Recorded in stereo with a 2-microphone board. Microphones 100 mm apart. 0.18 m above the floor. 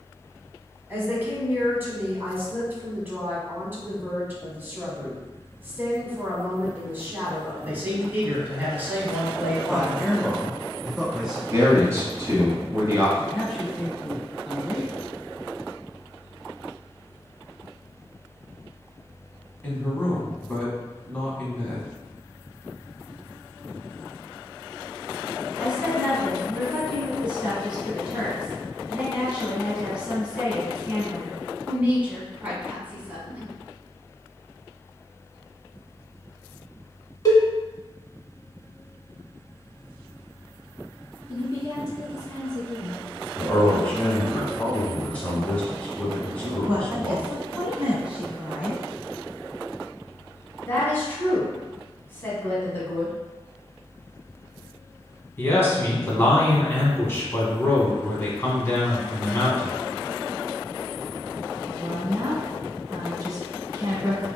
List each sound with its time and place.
0.9 s a woman speaking: 20° right (ahead or behind), 1.3 m
7.6 s a man speaking: 20° right (ahead or behind), 1.3 m
9.7 s a man speaking: 5° right (ahead or behind), 1.3 m
11.5 s a man speaking: 25° right (ahead or behind), 1.6 m
13.2 s a man speaking: centre (ahead or behind), 1.6 m
19.6 s a man speaking: 15° left (ahead or behind), 1.2 m
25.6 s a woman speaking: 10° right (ahead or behind), 1.9 m
31.7 s a woman speaking: 15° right (ahead or behind), 1.5 m
37.2 s a cowbell: 35° left (ahead or behind), 0.9 m
41.3 s a woman speaking: 25° left (ahead or behind), 1.6 m
43.4 s a man speaking: 15° left (ahead or behind), 1.0 m
46.7 s a woman speaking: 15° right (ahead or behind), 1.2 m
50.7 s a woman speaking: 20° left (ahead or behind), 1.3 m
55.4 s a man speaking: 25° left (ahead or behind), 1.2 m
61.7 s a woman speaking: 35° right (ahead or behind), 1.5 m